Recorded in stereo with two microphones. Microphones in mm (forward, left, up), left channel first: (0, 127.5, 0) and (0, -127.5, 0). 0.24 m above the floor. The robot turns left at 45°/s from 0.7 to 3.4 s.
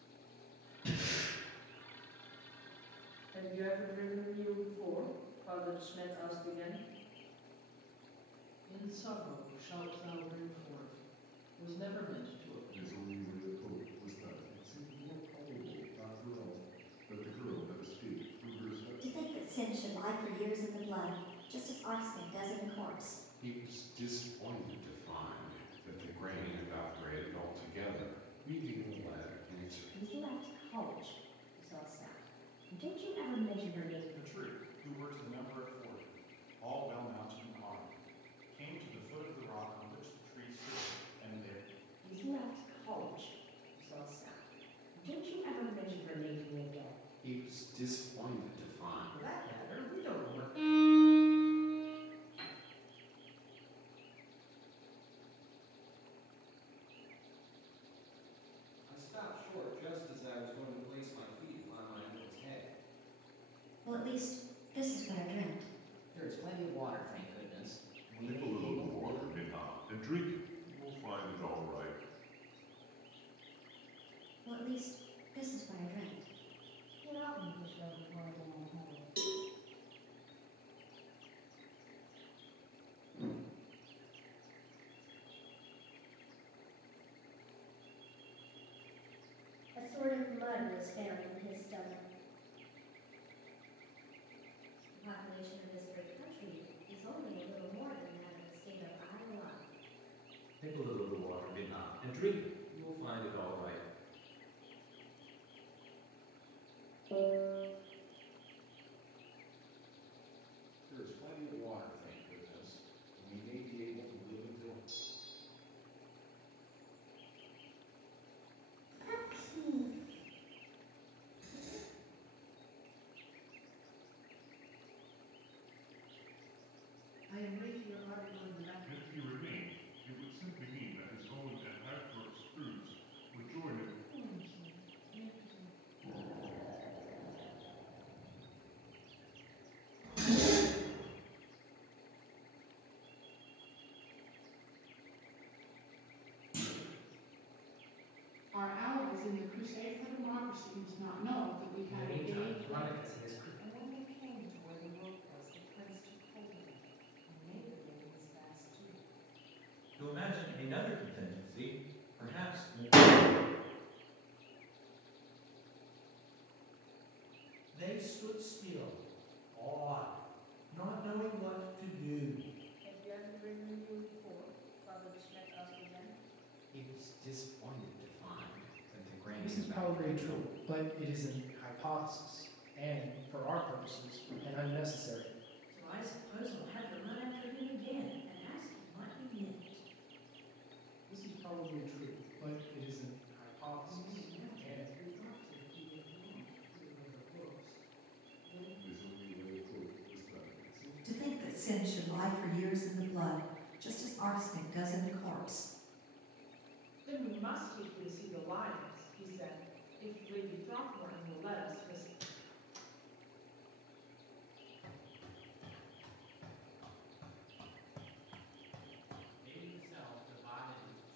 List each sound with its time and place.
0.8 s breathing: 5° left (ahead or behind), 1.8 m; by 1.3 s 25° left (ahead or behind), 1.8 m
3.3 s a woman speaking: 5° left (ahead or behind), 1.4 m
8.7 s a woman speaking: 20° left (ahead or behind), 1.1 m
12.7 s a man speaking: 5° right (ahead or behind), 1.3 m
19.0 s a woman speaking: 20° left (ahead or behind), 1.3 m
23.4 s a man speaking: 35° left (ahead or behind), 1.5 m
29.9 s a woman speaking: centre (ahead or behind), 1.6 m
34.1 s a man speaking: 30° left (ahead or behind), 1.0 m
40.6 s tearing paper: 80° left, 1.8 m
42.0 s a woman speaking: 25° left (ahead or behind), 1.3 m
47.2 s a man speaking: 15° right (ahead or behind), 1.3 m
49.1 s a man speaking: 25° left (ahead or behind), 1.1 m
50.5 s a violin: centre (ahead or behind), 0.8 m
52.4 s a piano: 80° left, 1.3 m
58.8 s a man speaking: 35° left (ahead or behind), 1.7 m
63.9 s a woman speaking: 30° left (ahead or behind), 1.1 m
66.1 s a man speaking: 10° right (ahead or behind), 1.3 m
68.3 s a man speaking: centre (ahead or behind), 1.0 m
74.5 s a woman speaking: 10° right (ahead or behind), 1.0 m
77.0 s a woman speaking: 40° right (ahead or behind), 1.6 m
79.2 s a cowbell: 35° right (ahead or behind), 0.7 m
83.1 s a whoosh: 10° left (ahead or behind), 0.7 m
89.8 s a woman speaking: 20° right (ahead or behind), 0.9 m
94.9 s a woman speaking: 40° left (ahead or behind), 1.8 m
100.6 s a man speaking: 45° right (ahead or behind), 1.5 m
107.1 s a piano: 15° left (ahead or behind), 1.0 m
110.9 s a man speaking: 15° left (ahead or behind), 1.4 m
114.9 s a bell: 35° left (ahead or behind), 1.5 m
118.9 s a child speaking: 45° right (ahead or behind), 0.8 m
121.3 s a zipper: 40° right (ahead or behind), 0.7 m
127.3 s a man speaking: 35° left (ahead or behind), 1.4 m
128.9 s a man speaking: 30° right (ahead or behind), 1.8 m
133.9 s a woman speaking: 35° right (ahead or behind), 1.9 m
136.0 s an explosion: 5° left (ahead or behind), 1.3 m
140.0 s a zipper: 20° right (ahead or behind), 1.1 m
146.5 s a clunk: 35° left (ahead or behind), 1.3 m
148.5 s a woman speaking: 35° right (ahead or behind), 1.6 m
151.9 s a man speaking: 35° left (ahead or behind), 2.0 m
153.6 s a woman speaking: 20° right (ahead or behind), 1.0 m
160.0 s a man speaking: 5° right (ahead or behind), 1.4 m
162.9 s a door slam: 15° left (ahead or behind), 0.7 m
167.7 s a man speaking: 35° right (ahead or behind), 2.0 m
172.8 s a woman speaking: centre (ahead or behind), 1.1 m
176.7 s a man speaking: 15° right (ahead or behind), 1.5 m
179.4 s a man speaking: 20° left (ahead or behind), 1.0 m
184.2 s a whoosh: 15° left (ahead or behind), 1.4 m
185.7 s a woman speaking: 30° right (ahead or behind), 1.7 m
191.1 s a man speaking: 5° left (ahead or behind), 1.3 m
193.9 s a woman speaking: 60° left (ahead or behind), 1.7 m
198.8 s a man speaking: 40° left (ahead or behind), 1.6 m
201.0 s a woman speaking: 40° left (ahead or behind), 1.7 m
207.1 s a woman speaking: 35° right (ahead or behind), 1.1 m
212.2 s a squeak: 25° right (ahead or behind), 0.5 m
214.8 s footsteps: 70° left (ahead or behind), 1.9 m; by 219.2 s 45° right (ahead or behind), 0.7 m
219.4 s a man speaking: 35° right (ahead or behind), 1.2 m